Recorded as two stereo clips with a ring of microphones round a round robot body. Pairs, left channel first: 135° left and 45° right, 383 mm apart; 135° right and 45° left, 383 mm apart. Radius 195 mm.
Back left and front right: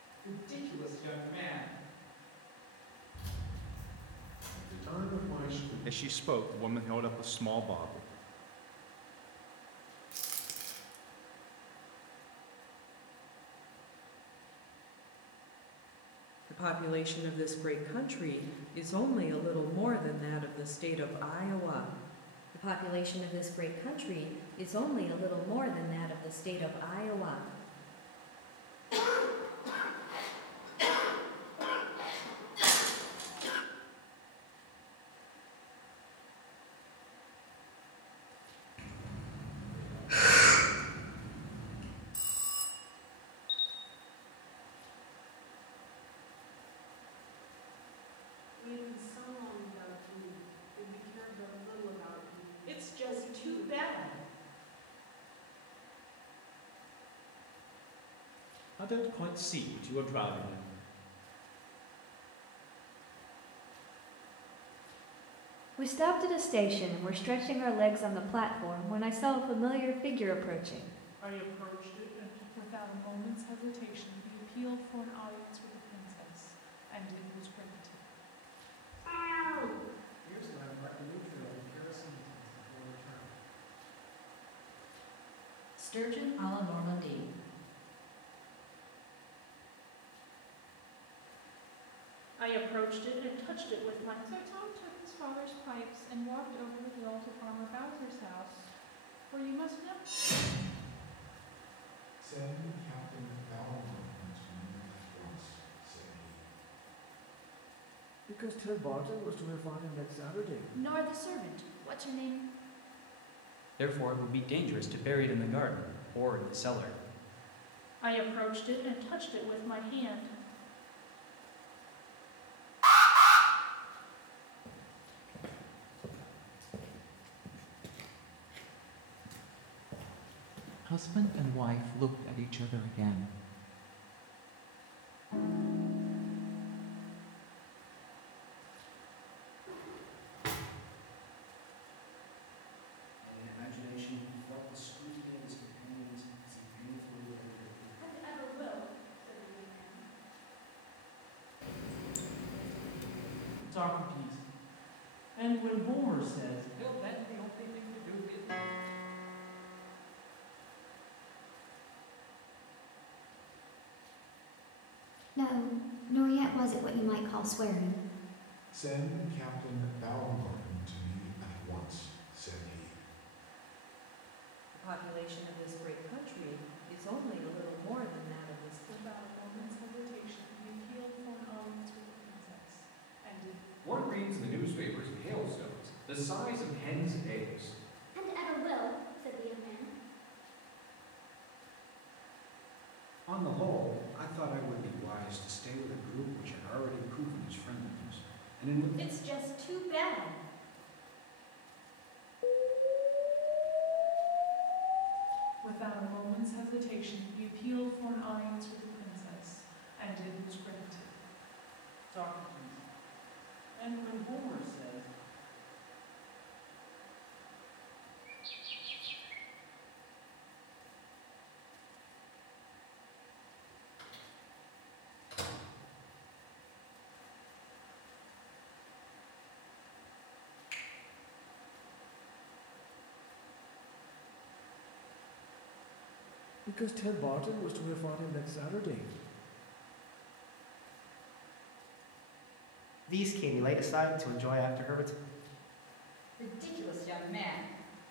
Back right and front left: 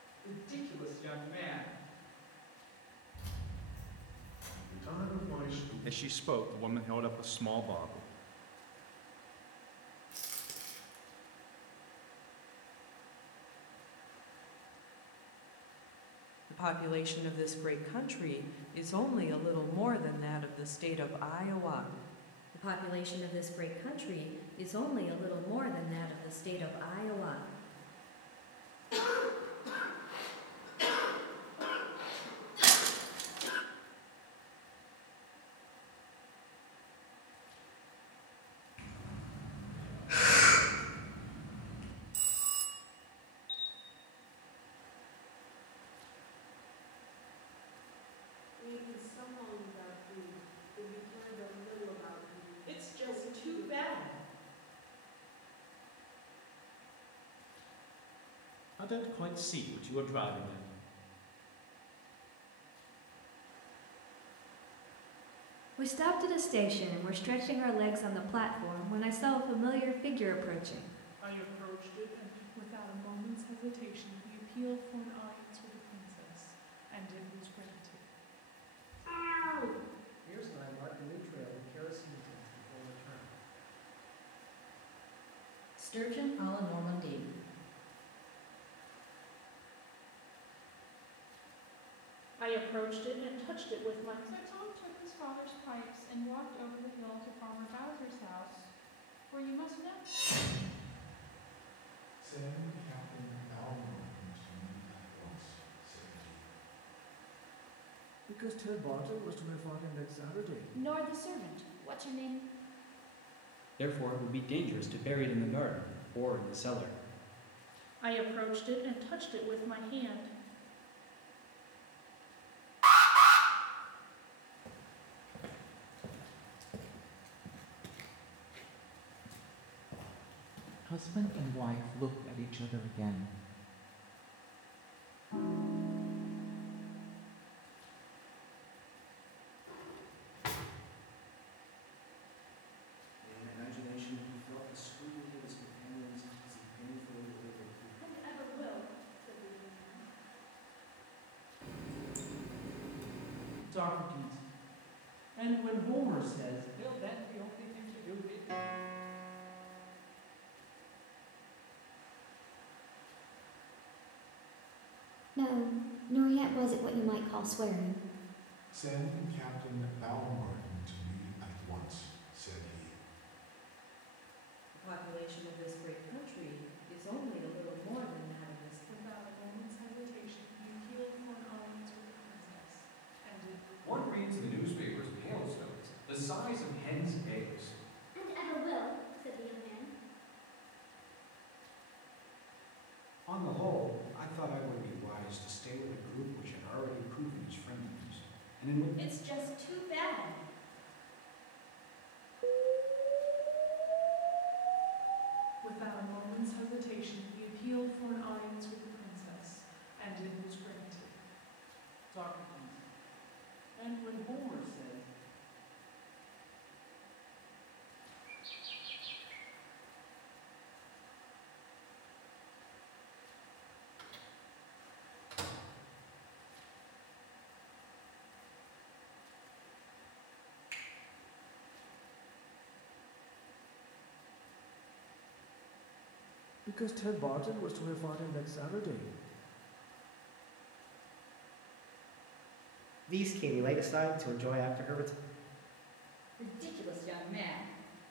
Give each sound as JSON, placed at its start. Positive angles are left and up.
{"t": 0.2, "sound": "a woman speaking", "azimuth_deg": -175, "distance_m": 4.0}
{"t": 3.1, "sound": "keys jangling", "azimuth_deg": -170, "distance_m": 2.5}
{"t": 4.5, "sound": "a man speaking", "azimuth_deg": -120, "distance_m": 3.0}
{"t": 5.8, "sound": "a man speaking", "azimuth_deg": 5, "distance_m": 0.5}
{"t": 10.1, "sound": "a crack", "azimuth_deg": -25, "distance_m": 1.2}
{"t": 16.5, "sound": "a woman speaking", "azimuth_deg": -165, "distance_m": 0.8}
{"t": 22.5, "sound": "a woman speaking", "azimuth_deg": -175, "distance_m": 0.8}
{"t": 28.9, "sound": "a cough", "azimuth_deg": 175, "distance_m": 0.8}
{"t": 32.6, "sound": "breaking glass", "azimuth_deg": 40, "distance_m": 0.6}
{"t": 38.8, "sound": "breathing", "azimuth_deg": -160, "distance_m": 1.8}
{"t": 42.1, "sound": "a bell", "azimuth_deg": 55, "distance_m": 1.0}
{"t": 43.5, "sound": "a camera shutter", "azimuth_deg": 140, "distance_m": 0.6}
{"t": 48.6, "sound": "a woman speaking", "azimuth_deg": -60, "distance_m": 2.0}
{"t": 52.7, "sound": "a woman speaking", "azimuth_deg": -10, "distance_m": 2.0}
{"t": 58.8, "sound": "a man speaking", "azimuth_deg": -175, "distance_m": 1.0}
{"t": 65.8, "sound": "a woman speaking", "azimuth_deg": 40, "distance_m": 0.7}
{"t": 71.2, "sound": "a woman speaking", "azimuth_deg": 50, "distance_m": 1.6}
{"t": 72.6, "sound": "a woman speaking", "azimuth_deg": 115, "distance_m": 1.1}
{"t": 78.9, "sound": "a cat meowing", "azimuth_deg": 165, "distance_m": 1.7}
{"t": 80.2, "sound": "a man speaking", "azimuth_deg": 80, "distance_m": 4.0}
{"t": 85.8, "sound": "a woman speaking", "azimuth_deg": 160, "distance_m": 1.6}
{"t": 92.4, "sound": "a woman speaking", "azimuth_deg": -30, "distance_m": 1.8}
{"t": 94.2, "sound": "a woman speaking", "azimuth_deg": -95, "distance_m": 0.8}
{"t": 100.0, "sound": "a thud", "azimuth_deg": -135, "distance_m": 4.0}
{"t": 102.2, "sound": "a man speaking", "azimuth_deg": -105, "distance_m": 3.0}
{"t": 108.3, "sound": "a man speaking", "azimuth_deg": 55, "distance_m": 0.9}
{"t": 110.7, "sound": "a woman speaking", "azimuth_deg": -20, "distance_m": 1.0}
{"t": 113.8, "sound": "a man speaking", "azimuth_deg": 155, "distance_m": 0.9}
{"t": 118.0, "sound": "a woman speaking", "azimuth_deg": 105, "distance_m": 1.2}
{"t": 122.8, "sound": "an alarm", "azimuth_deg": 35, "distance_m": 1.8}
{"t": 124.7, "sound": "footsteps", "azimuth_deg": 60, "distance_m": 2.5}
{"t": 130.8, "sound": "a woman speaking", "azimuth_deg": -40, "distance_m": 0.5}
{"t": 135.3, "sound": "a piano", "azimuth_deg": 170, "distance_m": 1.1}
{"t": 139.7, "sound": "a drawer", "azimuth_deg": -110, "distance_m": 1.2}
{"t": 143.2, "sound": "a man speaking", "azimuth_deg": 170, "distance_m": 4.0}
{"t": 148.0, "sound": "a woman speaking", "azimuth_deg": 155, "distance_m": 3.0}
{"t": 151.6, "sound": "a running tap", "azimuth_deg": 130, "distance_m": 0.8}
{"t": 153.7, "sound": "a man speaking", "azimuth_deg": 110, "distance_m": 1.4}
{"t": 156.8, "sound": "a man speaking", "azimuth_deg": -25, "distance_m": 1.8}
{"t": 158.5, "sound": "a guitar", "azimuth_deg": 120, "distance_m": 1.7}
{"t": 165.4, "sound": "a woman speaking", "azimuth_deg": 115, "distance_m": 1.1}
{"t": 168.7, "sound": "a man speaking", "azimuth_deg": 75, "distance_m": 2.5}
{"t": 174.7, "sound": "a woman speaking", "azimuth_deg": -70, "distance_m": 1.1}
{"t": 178.9, "sound": "a woman speaking", "azimuth_deg": 20, "distance_m": 2.5}
{"t": 183.8, "sound": "a man speaking", "azimuth_deg": -140, "distance_m": 4.0}
{"t": 188.2, "sound": "a woman speaking", "azimuth_deg": -75, "distance_m": 1.9}
{"t": 193.3, "sound": "a man speaking", "azimuth_deg": -100, "distance_m": 1.7}
{"t": 199.0, "sound": "a woman speaking", "azimuth_deg": -140, "distance_m": 3.0}
{"t": 202.4, "sound": "an explosion", "azimuth_deg": 100, "distance_m": 0.5}
{"t": 205.6, "sound": "a woman speaking", "azimuth_deg": 175, "distance_m": 3.0}
{"t": 212.1, "sound": "a man speaking", "azimuth_deg": -55, "distance_m": 2.0}
{"t": 218.2, "sound": "a bird", "azimuth_deg": 5, "distance_m": 2.0}
{"t": 224.0, "sound": "a microwave", "azimuth_deg": 75, "distance_m": 2.5}
{"t": 230.7, "sound": "a finger snap", "azimuth_deg": 130, "distance_m": 3.5}
{"t": 236.7, "sound": "a man speaking", "azimuth_deg": 160, "distance_m": 0.7}
{"t": 243.1, "sound": "a man speaking", "azimuth_deg": 110, "distance_m": 0.9}
{"t": 246.4, "sound": "a woman speaking", "azimuth_deg": 115, "distance_m": 1.8}